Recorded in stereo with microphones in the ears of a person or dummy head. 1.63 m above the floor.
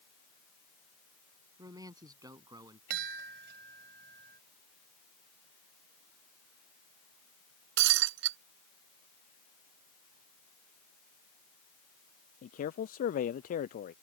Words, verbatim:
Romances don't grow in... A careful survey of the territory.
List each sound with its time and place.
1.6 s a man speaking: 25° right (ahead or behind)
2.9 s a chime: 60° right (ahead or behind)
7.8 s breaking glass: 65° right (ahead or behind)
12.4 s a man speaking: 45° left (ahead or behind)